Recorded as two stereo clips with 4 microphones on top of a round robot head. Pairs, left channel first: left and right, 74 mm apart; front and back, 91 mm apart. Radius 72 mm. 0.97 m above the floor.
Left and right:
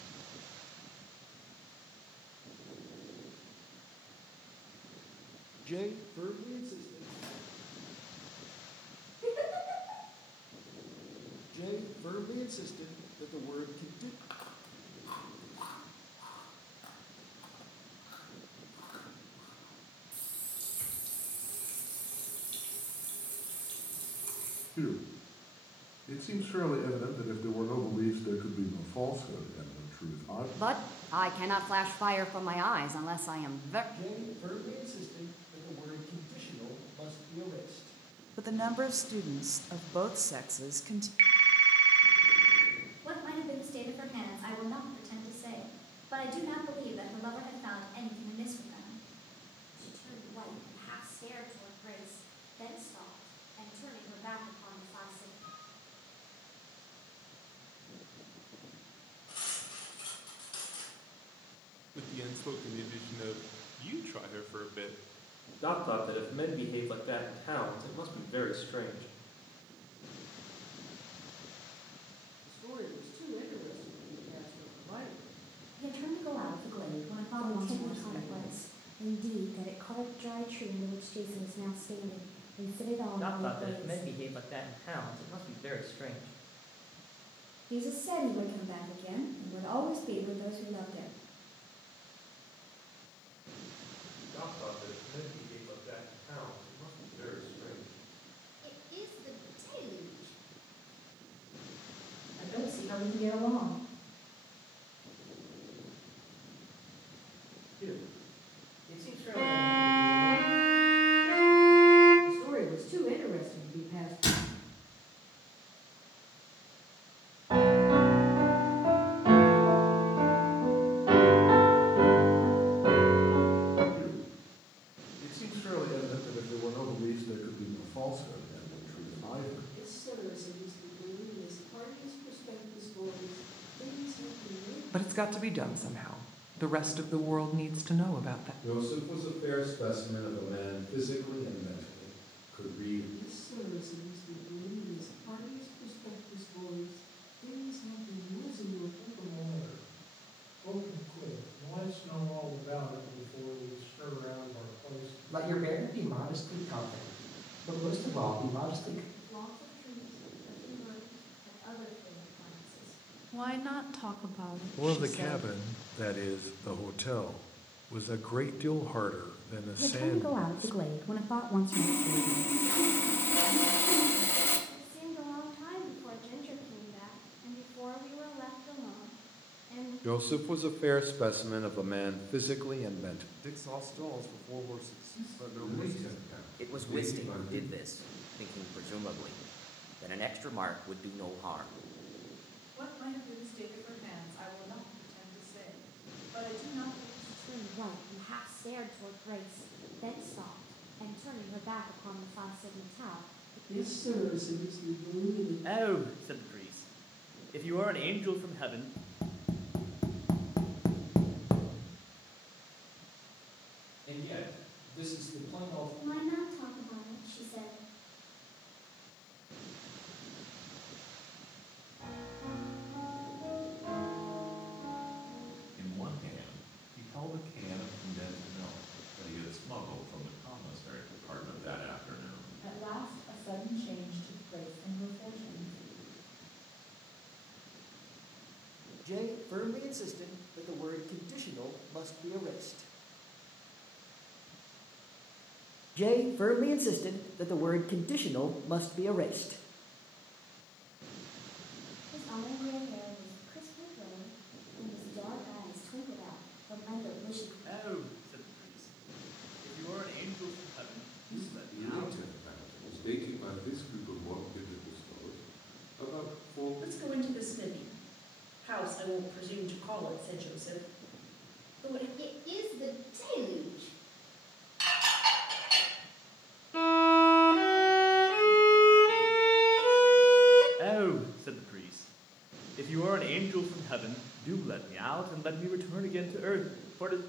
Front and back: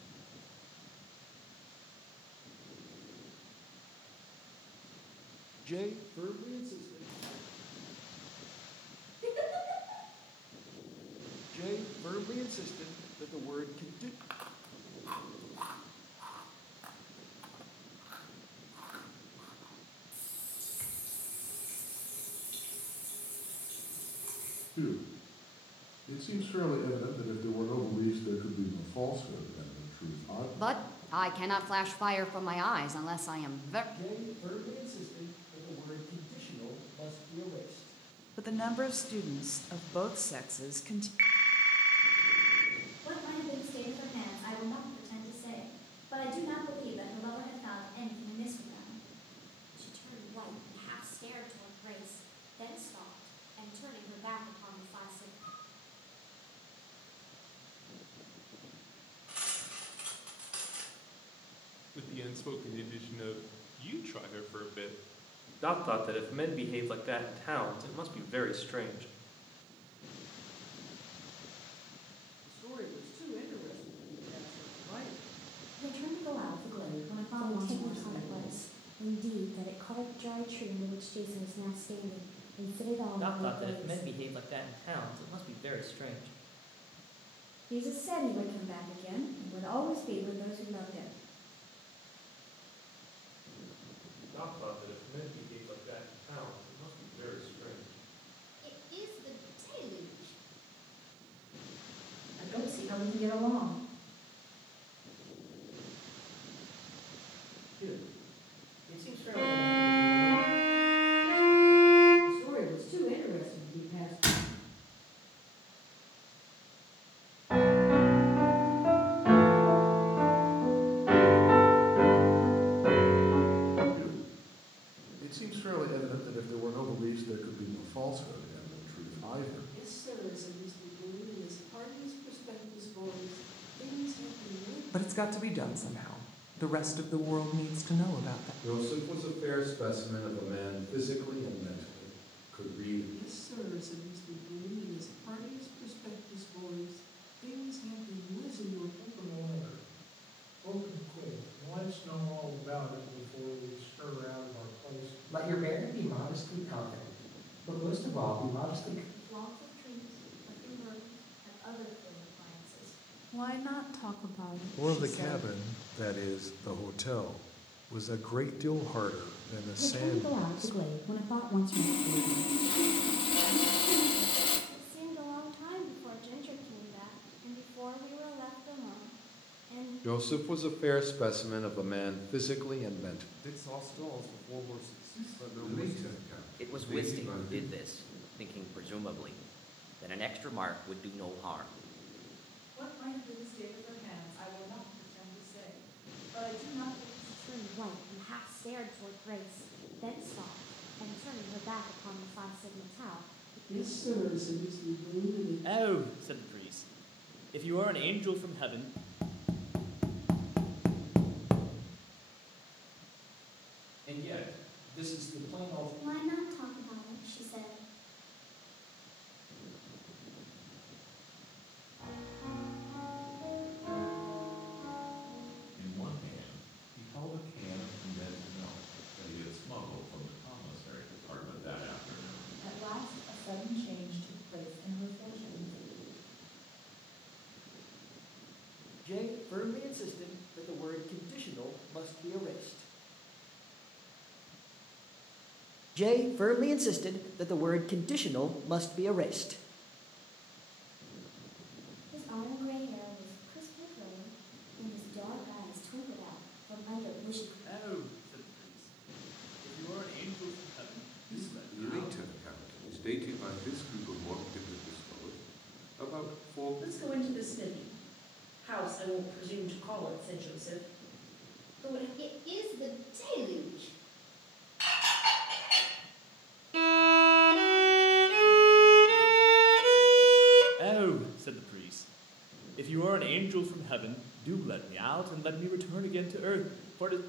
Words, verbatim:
Jay firmly insisted. Jay firmly insisted that the word continue. Two. It seems fairly evident that if there were no beliefs, there could be no falsehood and no truth. I... But I cannot flash fire from my eyes unless I am very... Jay firmly insisted that the word conditional must be erased. But the number of students of both sexes continue. What might have been the state of her hands, I will not pretend to say, but I do not believe that her lover had found anything amiss with them. She turned white and half stared toward Grace, then stopped, and turning her back upon the faucet. With the unspoken addition of, you try her for a bit. Dot thought that if men behaved like that in towns, it must be very strange. The story was too interesting to be cast for light. They turned to go out of the glade when I thought once more how it was. Indeed, that it caught a dry tree under which Jason was now standing, and set it all Dot thought that if men behaved like that in towns, it must be very strange. Jesus said he would come back again, and would always be with those who loved him. Dot thought that if men behaved like that in towns, it must be very strange. It is the deluge. I don't see how we can get along. Here. It seems fairly The story was too interesting to be passed by. It seems fairly evident that if there were no beliefs, there could be no falsehood and no truth either. Hysterisms, the balloonist parties, prospectus boys, things have been made. But it's got to be done somehow. The rest of the world needs to know about that. Joseph was a fair specimen of a man physically and mentally. Could read. Hysterisms, the balloonist parties, prospectus boys, things have been whizzing your paper letter. Open quick. Let's know all about it before we stir out of our place. Let your bearer be modestly confident, but most of all, be modestly. Lots of trees, and other appliances. Why not talk about it? Well, the cabin, that is, the hotel, was a great deal harder than the sand. I tried to go out of the glade when I thought once more. It seemed a long time before Ginger came back, and before we were left alone. And Joseph was a fair specimen of a man physically and mentally. They saw stalls for four horses. But no it was Wisting who did this, thinking presumably that an extra mark would do no harm. What might have been the state of her hands, I will not pretend to say, but I do not think she turned white and half stared toward Grace, then stopped, and turning her back upon the faucet in the towel. Yes, sir, said Mister Balloon. Oh, said the priest, if you are an angel from heaven. And yet, this is the plain old. Why not talk about it, she said. In one hand, he held a can of condensed milk that he had smuggled from the commissary department that afternoon. At last, a sudden change took place in her fortunes. Jay firmly insisted that the word conditional must be erased. Jay firmly insisted that the word conditional must be erased. His iron gray hair was crisply flowing, and his dark eyes twinkled out from under bushy. Oh, said the priest, if you are an angel from heaven, please let me out. Later, Captain, stated by this group of what did it disclose about four. Let's go into the smithy. House, I won't presume to call it, said Joseph. Though it, it is the deluge. Oh, said the priest, if you are an angel from heaven, do let me out and let me return again to earth, for it is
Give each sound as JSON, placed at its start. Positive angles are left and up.
{"t": 5.7, "sound": "a man speaking", "azimuth_deg": 60, "distance_m": 0.5}
{"t": 7.1, "sound": "a microwave", "azimuth_deg": -175, "distance_m": 1.3}
{"t": 9.2, "sound": "a giggle", "azimuth_deg": -165, "distance_m": 2.5}
{"t": 11.5, "sound": "a man speaking", "azimuth_deg": 80, "distance_m": 1.0}
{"t": 14.2, "sound": "chewing", "azimuth_deg": 110, "distance_m": 0.9}
{"t": 20.1, "sound": "a running tap", "azimuth_deg": -105, "distance_m": 1.4}
{"t": 24.8, "sound": "a man speaking", "azimuth_deg": 30, "distance_m": 1.0}
{"t": 30.6, "sound": "a woman speaking", "azimuth_deg": -95, "distance_m": 0.7}
{"t": 33.9, "sound": "a man speaking", "azimuth_deg": -70, "distance_m": 4.5}
{"t": 38.4, "sound": "a woman speaking", "azimuth_deg": -80, "distance_m": 0.6}
{"t": 41.2, "sound": "a phone ringing", "azimuth_deg": -110, "distance_m": 0.8}
{"t": 43.0, "sound": "a woman speaking", "azimuth_deg": -60, "distance_m": 3.0}
{"t": 49.8, "sound": "a woman speaking", "azimuth_deg": 155, "distance_m": 1.8}
{"t": 55.4, "sound": "a flute", "azimuth_deg": 120, "distance_m": 3.5}
{"t": 59.3, "sound": "cutlery clinking", "azimuth_deg": 100, "distance_m": 1.7}
{"t": 62.0, "sound": "a man speaking", "azimuth_deg": -70, "distance_m": 0.8}
{"t": 65.6, "sound": "a man speaking", "azimuth_deg": 95, "distance_m": 1.4}
{"t": 72.5, "sound": "a woman speaking", "azimuth_deg": -95, "distance_m": 1.2}
{"t": 75.8, "sound": "a woman speaking", "azimuth_deg": -125, "distance_m": 2.0}
{"t": 77.4, "sound": "a woman speaking", "azimuth_deg": -150, "distance_m": 0.8}
{"t": 83.2, "sound": "a man speaking", "azimuth_deg": 170, "distance_m": 0.9}
{"t": 87.7, "sound": "a woman speaking", "azimuth_deg": -100, "distance_m": 1.2}
{"t": 94.3, "sound": "a man speaking", "azimuth_deg": 160, "distance_m": 3.0}
{"t": 98.6, "sound": "a woman speaking", "azimuth_deg": -135, "distance_m": 1.2}
{"t": 102.4, "sound": "a woman speaking", "azimuth_deg": 140, "distance_m": 3.0}
{"t": 107.8, "sound": "a man speaking", "azimuth_deg": 160, "distance_m": 2.5}
{"t": 109.3, "sound": "a violin", "azimuth_deg": -130, "distance_m": 1.8}
{"t": 112.2, "sound": "a woman speaking", "azimuth_deg": -35, "distance_m": 2.0}
{"t": 114.2, "sound": "a door slam", "azimuth_deg": 110, "distance_m": 2.5}
{"t": 117.5, "sound": "a piano", "azimuth_deg": -100, "distance_m": 0.8}
{"t": 124.0, "sound": "a man speaking", "azimuth_deg": 140, "distance_m": 1.6}
{"t": 129.7, "sound": "a woman speaking", "azimuth_deg": 135, "distance_m": 3.5}
{"t": 134.9, "sound": "a woman speaking", "azimuth_deg": -30, "distance_m": 0.7}
{"t": 138.6, "sound": "a man speaking", "azimuth_deg": 110, "distance_m": 3.0}
{"t": 143.1, "sound": "a woman speaking", "azimuth_deg": 95, "distance_m": 2.5}
{"t": 149.0, "sound": "a man speaking", "azimuth_deg": 130, "distance_m": 4.0}
{"t": 155.3, "sound": "a man speaking", "azimuth_deg": -80, "distance_m": 3.5}
{"t": 159.1, "sound": "a woman speaking", "azimuth_deg": 125, "distance_m": 3.0}
{"t": 163.3, "sound": "a woman speaking", "azimuth_deg": -15, "distance_m": 0.8}
{"t": 164.8, "sound": "a man speaking", "azimuth_deg": 40, "distance_m": 0.6}
{"t": 169.8, "sound": "a woman speaking", "azimuth_deg": 20, "distance_m": 0.6}
{"t": 171.7, "sound": "sawing", "azimuth_deg": 30, "distance_m": 0.8}
{"t": 174.7, "sound": "a woman speaking", "azimuth_deg": 170, "distance_m": 1.0}
{"t": 180.0, "sound": "a man speaking", "azimuth_deg": -65, "distance_m": 0.7}
{"t": 183.4, "sound": "a man speaking", "azimuth_deg": -50, "distance_m": 0.9}
{"t": 185.2, "sound": "a man speaking", "azimuth_deg": 100, "distance_m": 4.0}
{"t": 186.6, "sound": "a man speaking", "azimuth_deg": -110, "distance_m": 0.7}
{"t": 192.8, "sound": "a woman speaking", "azimuth_deg": -80, "distance_m": 3.0}
{"t": 197.2, "sound": "a woman speaking", "azimuth_deg": -110, "distance_m": 0.6}
{"t": 203.7, "sound": "a woman speaking", "azimuth_deg": -120, "distance_m": 1.3}
{"t": 205.6, "sound": "a man speaking", "azimuth_deg": -160, "distance_m": 0.5}
{"t": 209.0, "sound": "tapping", "azimuth_deg": 85, "distance_m": 0.6}
{"t": 214.1, "sound": "a man speaking", "azimuth_deg": 125, "distance_m": 4.0}
{"t": 216.0, "sound": "a woman speaking", "azimuth_deg": 135, "distance_m": 2.0}
{"t": 222.0, "sound": "a piano", "azimuth_deg": -110, "distance_m": 3.0}
{"t": 225.8, "sound": "a man speaking", "azimuth_deg": -50, "distance_m": 2.5}
{"t": 232.6, "sound": "a woman speaking", "azimuth_deg": 155, "distance_m": 3.0}
{"t": 239.1, "sound": "a man speaking", "azimuth_deg": -70, "distance_m": 1.1}
{"t": 246.0, "sound": "a man speaking", "azimuth_deg": 100, "distance_m": 0.7}
{"t": 252.1, "sound": "a woman speaking", "azimuth_deg": -175, "distance_m": 1.8}
{"t": 257.6, "sound": "a man speaking", "azimuth_deg": -55, "distance_m": 1.3}
{"t": 261.3, "sound": "a man speaking", "azimuth_deg": 95, "distance_m": 1.6}
{"t": 266.8, "sound": "a woman speaking", "azimuth_deg": -95, "distance_m": 3.0}
{"t": 272.2, "sound": "a woman speaking", "azimuth_deg": -130, "distance_m": 2.0}
{"t": 274.8, "sound": "dishes clattering", "azimuth_deg": -75, "distance_m": 4.5}
{"t": 276.7, "sound": "a violin", "azimuth_deg": 165, "distance_m": 0.6}
{"t": 280.8, "sound": "a man speaking", "azimuth_deg": -165, "distance_m": 0.6}